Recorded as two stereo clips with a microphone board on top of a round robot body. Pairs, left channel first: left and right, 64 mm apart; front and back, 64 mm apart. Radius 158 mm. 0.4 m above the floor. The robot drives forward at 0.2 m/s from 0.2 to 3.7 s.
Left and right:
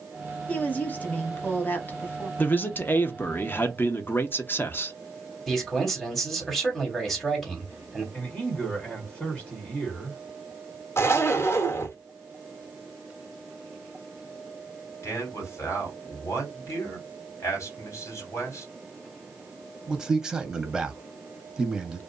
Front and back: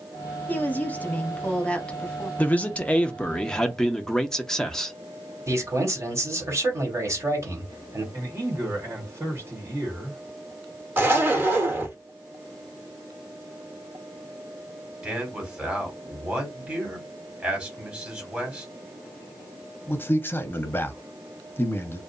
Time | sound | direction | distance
0.5 | a woman speaking | 40° left | 1.2 m
2.4 | a man speaking | 50° left | 0.9 m
5.5 | a man speaking | straight behind | 1.9 m
8.1 | a man speaking | 160° left | 1.7 m
11.0 | a zipper | 125° left | 1.3 m
15.0 | a man speaking | 110° left | 1.8 m
19.9 | a man speaking | 15° right | 0.9 m